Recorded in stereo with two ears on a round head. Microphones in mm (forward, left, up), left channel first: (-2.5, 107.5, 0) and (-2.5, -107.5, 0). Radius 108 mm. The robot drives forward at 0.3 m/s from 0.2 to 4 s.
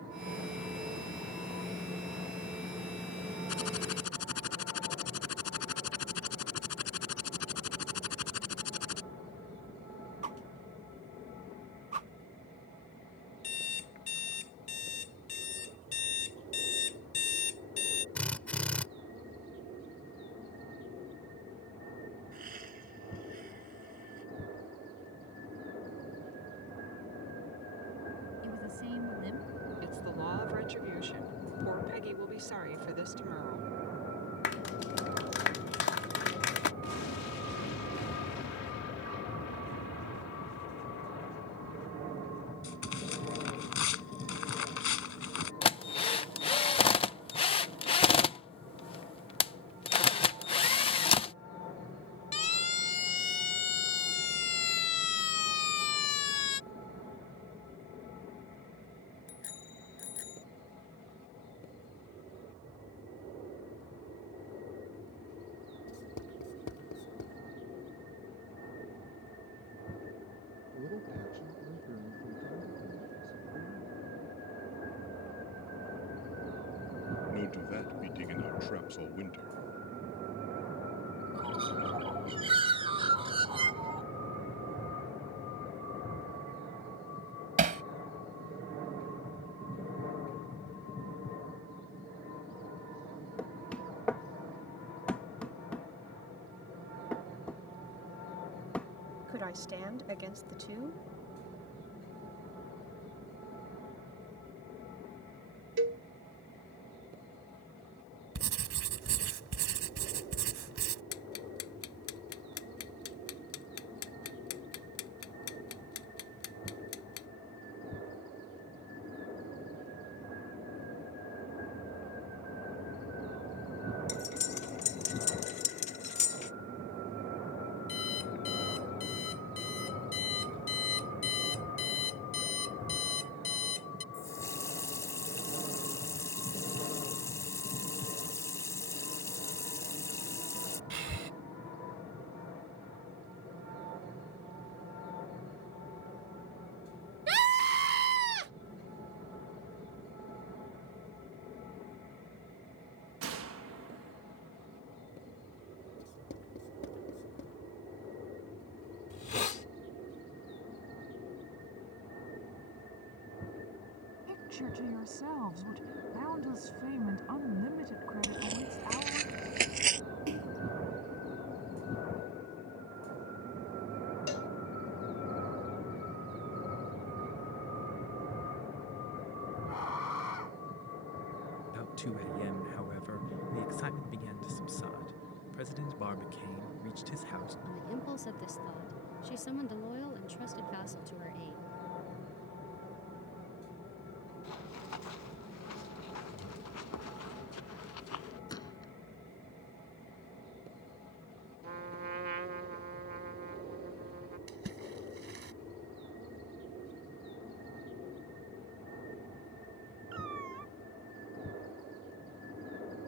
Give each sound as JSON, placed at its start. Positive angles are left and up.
{"t": 3.5, "sound": "typing on a keyboard", "side_deg": 70}
{"t": 10.2, "sound": "a whoosh", "side_deg": -30}
{"t": 13.4, "sound": "an alarm clock", "side_deg": 30}
{"t": 18.1, "sound": "a drill", "side_deg": 5}
{"t": 22.3, "sound": "laughter", "side_deg": -35}
{"t": 28.4, "sound": "a woman speaking", "side_deg": -85}
{"t": 29.8, "sound": "a woman speaking", "side_deg": -60}
{"t": 34.4, "sound": "a clap", "side_deg": 50}
{"t": 36.8, "sound": "an explosion", "side_deg": 75}
{"t": 42.6, "sound": "tearing paper", "side_deg": 60}
{"t": 45.6, "sound": "a drill", "side_deg": 25}
{"t": 52.3, "sound": "a siren", "side_deg": 30}
{"t": 59.3, "sound": "a bicycle bell", "side_deg": 65}
{"t": 65.9, "sound": "writing", "side_deg": 65}
{"t": 70.7, "sound": "a man speaking", "side_deg": -40}
{"t": 77.3, "sound": "a man speaking", "side_deg": 40}
{"t": 81.3, "sound": "a bird", "side_deg": -25}
{"t": 87.6, "sound": "hammering", "side_deg": -35}
{"t": 93.4, "sound": "knocking", "side_deg": 5}
{"t": 99.3, "sound": "a woman speaking", "side_deg": -15}
{"t": 105.8, "sound": "a cowbell", "side_deg": -55}
{"t": 108.3, "sound": "writing", "side_deg": -60}
{"t": 111.1, "sound": "ticking", "side_deg": 65}
{"t": 124.1, "sound": "cutlery clinking", "side_deg": 30}
{"t": 127.9, "sound": "an alarm clock", "side_deg": 50}
{"t": 134.1, "sound": "a running tap", "side_deg": 10}
{"t": 140.9, "sound": "breathing", "side_deg": -50}
{"t": 147.3, "sound": "a scream", "side_deg": -45}
{"t": 153.2, "sound": "a gunshot", "side_deg": -60}
{"t": 156.0, "sound": "writing", "side_deg": 50}
{"t": 159.1, "sound": "a hiss", "side_deg": 30}
{"t": 164.3, "sound": "a woman speaking", "side_deg": -85}
{"t": 168.2, "sound": "footsteps", "side_deg": -15}
{"t": 170.3, "sound": "a splash", "side_deg": -70}
{"t": 174.3, "sound": "a cowbell", "side_deg": 85}
{"t": 179.6, "sound": "a scream", "side_deg": 70}
{"t": 181.7, "sound": "a man speaking", "side_deg": 50}
{"t": 187.7, "sound": "a woman speaking", "side_deg": 30}
{"t": 194.4, "sound": "running footsteps", "side_deg": 80}
{"t": 198.5, "sound": "a gunshot", "side_deg": 15}
{"t": 201.6, "sound": "a trumpet", "side_deg": -40}
{"t": 204.5, "sound": "a splash", "side_deg": -45}
{"t": 210.1, "sound": "a cat meowing", "side_deg": -85}